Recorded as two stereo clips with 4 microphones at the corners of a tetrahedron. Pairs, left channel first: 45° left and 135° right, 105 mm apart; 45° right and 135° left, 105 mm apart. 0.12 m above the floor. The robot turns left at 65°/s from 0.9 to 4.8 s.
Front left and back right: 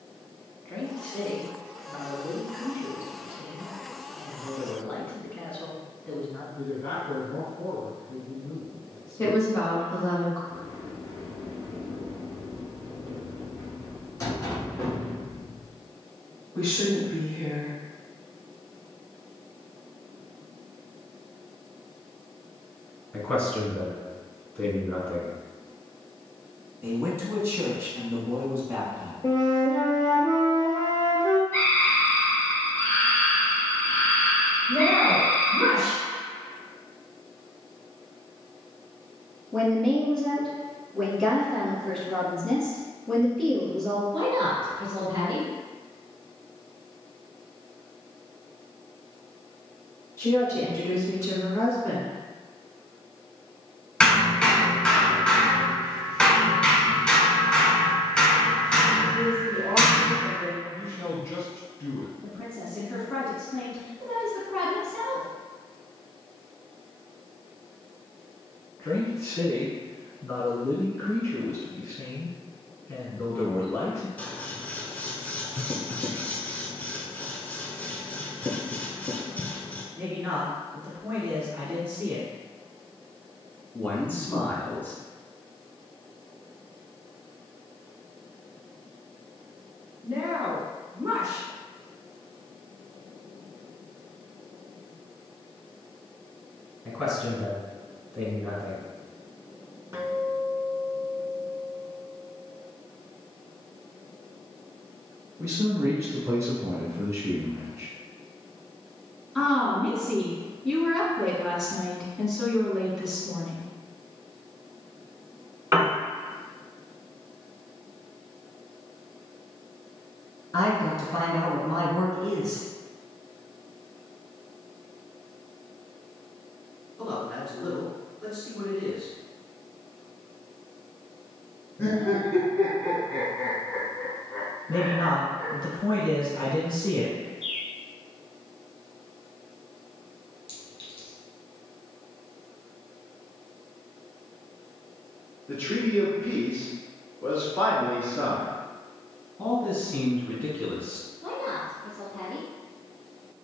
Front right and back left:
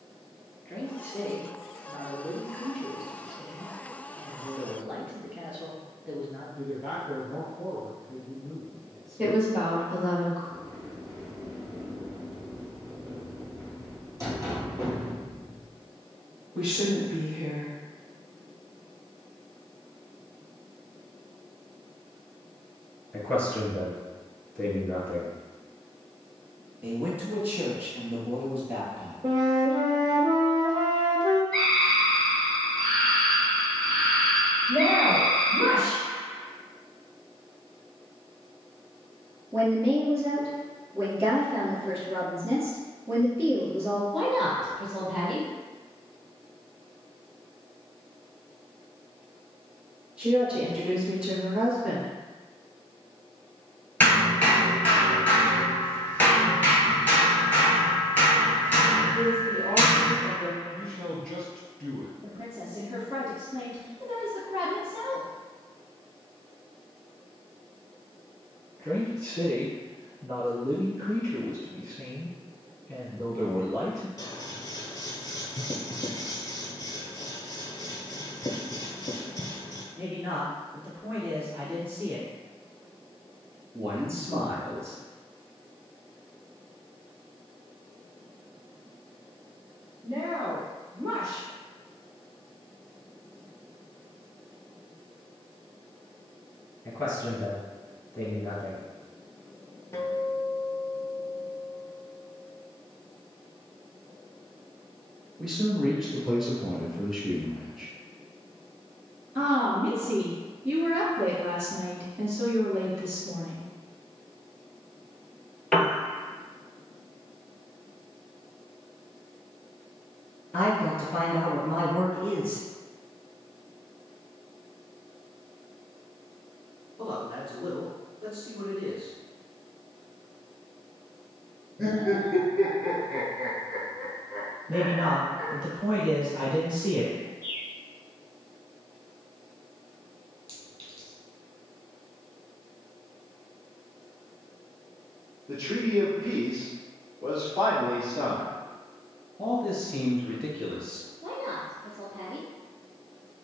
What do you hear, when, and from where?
0.7 s a man speaking: 10° right, 1.1 m; by 6.5 s 95° left, 1.1 m
6.6 s a man speaking: 35° left, 1.7 m
9.2 s a woman speaking: 70° left, 1.6 m
10.5 s a sliding door: 90° left, 1.4 m
16.6 s a woman speaking: 65° left, 1.8 m
23.1 s a man speaking: straight ahead, 1.1 m
26.8 s a man speaking: 175° right, 1.1 m
29.2 s a flute: 90° left, 0.9 m
31.5 s a scream: 30° left, 1.4 m
34.7 s a woman speaking: 140° left, 1.9 m
39.5 s a woman speaking: 125° left, 1.2 m
44.1 s a woman speaking: 145° right, 1.6 m
50.2 s a woman speaking: 65° left, 1.3 m
54.0 s hammering: 20° right, 1.1 m
59.1 s a woman speaking: 85° left, 1.3 m
60.7 s a man speaking: 30° left, 1.6 m
62.2 s a woman speaking: 115° left, 1.3 m
68.8 s a man speaking: 25° left, 1.8 m
74.2 s scissors: 25° right, 0.5 m
80.0 s a man speaking: straight behind, 1.7 m
83.7 s a man speaking: 100° left, 1.3 m
90.0 s a woman speaking: straight behind, 1.4 m
96.8 s a man speaking: 60° right, 1.2 m
99.9 s a guitar: 90° right, 0.6 m
105.4 s a man speaking: 140° right, 1.4 m
109.3 s a woman speaking: 140° left, 1.3 m
115.7 s a piano: 120° right, 0.8 m
120.5 s a man speaking: 25° left, 1.8 m
127.0 s a man speaking: 125° left, 1.6 m
131.8 s laughter: 35° left, 1.1 m
134.7 s a man speaking: 60° left, 1.8 m
137.4 s a bird: 145° left, 0.6 m
140.5 s a clink: 35° left, 1.7 m
145.5 s a man speaking: 95° left, 1.7 m
149.4 s a man speaking: 20° left, 1.2 m
151.2 s a woman speaking: 105° left, 1.2 m